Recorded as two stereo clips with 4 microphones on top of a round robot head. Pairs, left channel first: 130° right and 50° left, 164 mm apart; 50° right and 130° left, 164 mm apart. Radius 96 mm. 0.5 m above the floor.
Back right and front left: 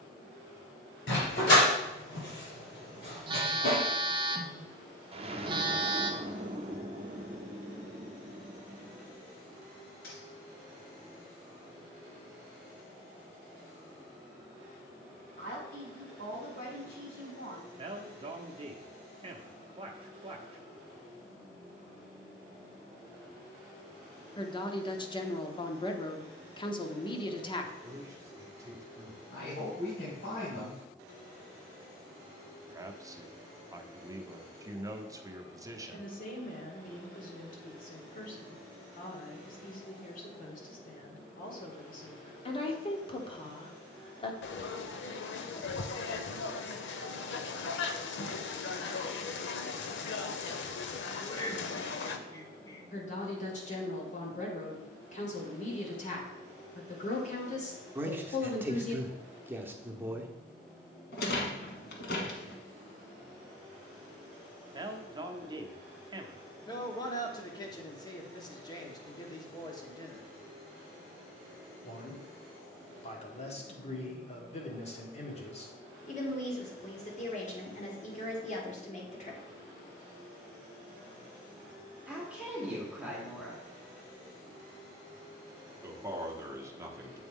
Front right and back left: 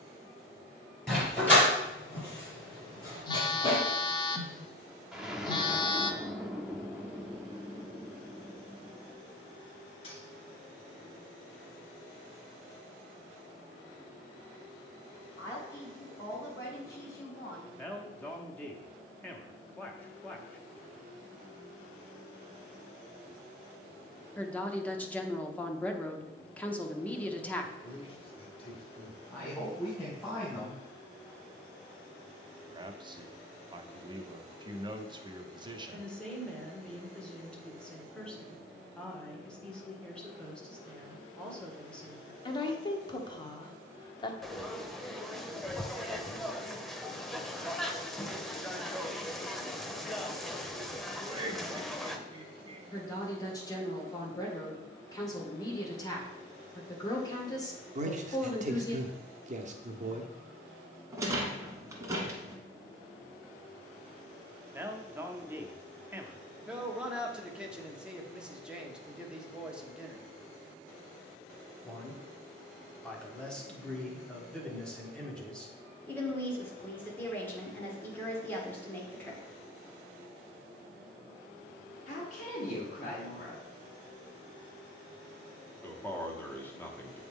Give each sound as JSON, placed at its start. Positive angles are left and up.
{"t": 1.1, "sound": "a dog barking", "azimuth_deg": -135, "distance_m": 3.5}
{"t": 3.3, "sound": "a phone buzzing", "azimuth_deg": 0, "distance_m": 0.7}
{"t": 5.1, "sound": "an explosion", "azimuth_deg": 50, "distance_m": 0.8}
{"t": 10.0, "sound": "a dropped coin", "azimuth_deg": -105, "distance_m": 2.0}
{"t": 15.4, "sound": "a woman speaking", "azimuth_deg": -115, "distance_m": 3.0}
{"t": 17.8, "sound": "a man speaking", "azimuth_deg": 25, "distance_m": 0.8}
{"t": 24.4, "sound": "a woman speaking", "azimuth_deg": -120, "distance_m": 0.8}
{"t": 27.8, "sound": "a man speaking", "azimuth_deg": -15, "distance_m": 1.7}
{"t": 29.3, "sound": "a man speaking", "azimuth_deg": -120, "distance_m": 2.5}
{"t": 32.7, "sound": "a man speaking", "azimuth_deg": 100, "distance_m": 0.7}
{"t": 35.9, "sound": "a woman speaking", "azimuth_deg": -130, "distance_m": 1.7}
{"t": 42.5, "sound": "a woman speaking", "azimuth_deg": -95, "distance_m": 1.1}
{"t": 44.4, "sound": "frying", "azimuth_deg": -135, "distance_m": 0.6}
{"t": 51.2, "sound": "laughter", "azimuth_deg": 170, "distance_m": 1.2}
{"t": 52.9, "sound": "a woman speaking", "azimuth_deg": -110, "distance_m": 2.0}
{"t": 58.0, "sound": "a man speaking", "azimuth_deg": 120, "distance_m": 0.9}
{"t": 61.1, "sound": "a rattle", "azimuth_deg": -155, "distance_m": 1.2}
{"t": 64.7, "sound": "a man speaking", "azimuth_deg": 70, "distance_m": 0.8}
{"t": 66.7, "sound": "a man speaking", "azimuth_deg": -150, "distance_m": 1.1}
{"t": 71.8, "sound": "a man speaking", "azimuth_deg": -130, "distance_m": 1.5}
{"t": 76.1, "sound": "a woman speaking", "azimuth_deg": -120, "distance_m": 1.9}
{"t": 82.1, "sound": "a woman speaking", "azimuth_deg": -35, "distance_m": 1.6}
{"t": 85.8, "sound": "a man speaking", "azimuth_deg": 10, "distance_m": 1.0}